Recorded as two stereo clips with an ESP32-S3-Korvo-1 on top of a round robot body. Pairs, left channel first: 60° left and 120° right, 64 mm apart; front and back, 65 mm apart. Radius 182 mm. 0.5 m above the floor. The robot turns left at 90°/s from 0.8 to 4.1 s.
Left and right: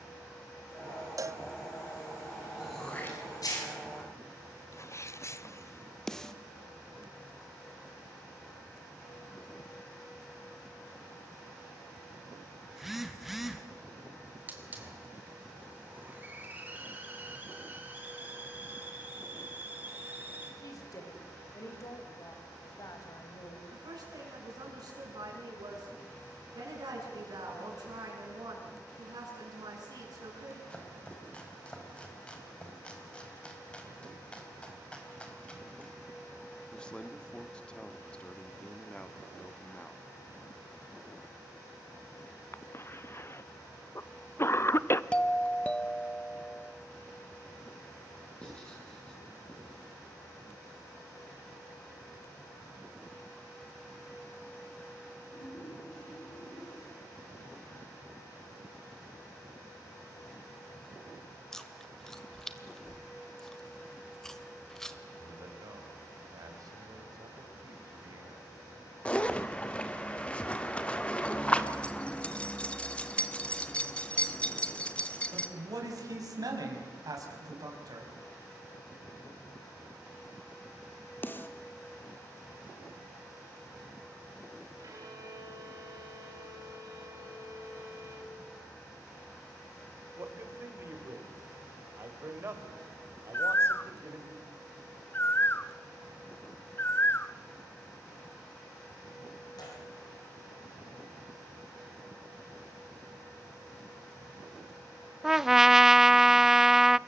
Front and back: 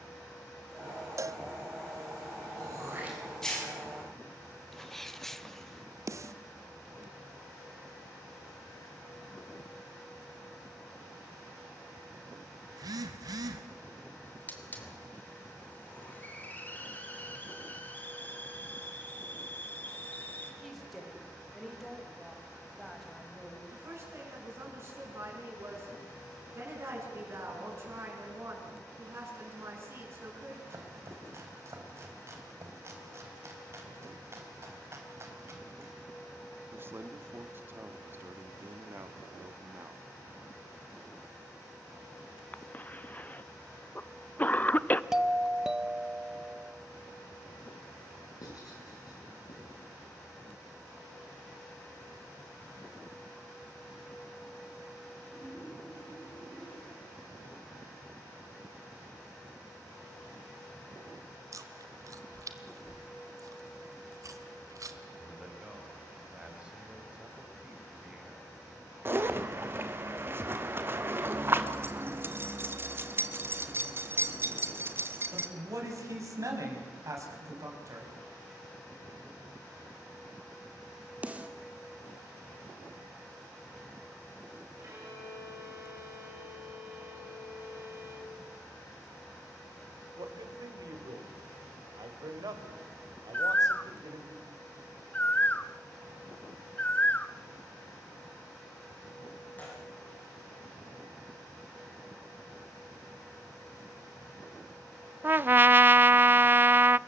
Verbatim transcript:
He's dead, and he died young. That I know. The first thing that was understood by me was, Benedict be thou, all trying and one, who hast been to my seed so critical. Her slender forked tongue was darting in and out of the open mouth. What is he smelling? Asked the doctor. What good thing do you bring? I bring nothing. I want something given to me. Ha ha.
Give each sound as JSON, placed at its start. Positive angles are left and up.
{"t": 1.2, "sound": "a cowbell", "azimuth_deg": -145, "distance_m": 0.6}
{"t": 2.6, "sound": "throat clearing", "azimuth_deg": 160, "distance_m": 6.0}
{"t": 4.7, "sound": "a sneeze", "azimuth_deg": 80, "distance_m": 1.2}
{"t": 6.1, "sound": "a snare drum", "azimuth_deg": 140, "distance_m": 1.1}
{"t": 12.7, "sound": "a phone buzzing", "azimuth_deg": 150, "distance_m": 1.0}
{"t": 14.2, "sound": "a hiss", "azimuth_deg": -60, "distance_m": 3.0}
{"t": 20.6, "sound": "a woman speaking", "azimuth_deg": 90, "distance_m": 4.0}
{"t": 23.7, "sound": "a woman speaking", "azimuth_deg": -130, "distance_m": 7.5}
{"t": 30.7, "sound": "chopping", "azimuth_deg": 130, "distance_m": 4.0}
{"t": 36.7, "sound": "a man speaking", "azimuth_deg": 130, "distance_m": 1.6}
{"t": 42.5, "sound": "a cough", "azimuth_deg": 50, "distance_m": 1.0}
{"t": 45.1, "sound": "a doorbell", "azimuth_deg": 110, "distance_m": 1.2}
{"t": 48.4, "sound": "writing", "azimuth_deg": -20, "distance_m": 6.0}
{"t": 55.3, "sound": "a splash", "azimuth_deg": 75, "distance_m": 6.0}
{"t": 61.5, "sound": "chewing", "azimuth_deg": 140, "distance_m": 1.3}
{"t": 65.2, "sound": "a man speaking", "azimuth_deg": -105, "distance_m": 4.0}
{"t": 69.0, "sound": "a zipper", "azimuth_deg": 130, "distance_m": 1.6}
{"t": 75.3, "sound": "a man speaking", "azimuth_deg": -145, "distance_m": 5.5}
{"t": 81.2, "sound": "a snare drum", "azimuth_deg": 115, "distance_m": 2.0}
{"t": 84.8, "sound": "a violin", "azimuth_deg": -140, "distance_m": 6.5}
{"t": 90.2, "sound": "a man speaking", "azimuth_deg": -170, "distance_m": 3.5}
{"t": 93.3, "sound": "a bird", "azimuth_deg": 45, "distance_m": 0.8}
{"t": 99.6, "sound": "a gunshot", "azimuth_deg": 65, "distance_m": 6.0}
{"t": 105.2, "sound": "a trumpet", "azimuth_deg": 160, "distance_m": 0.5}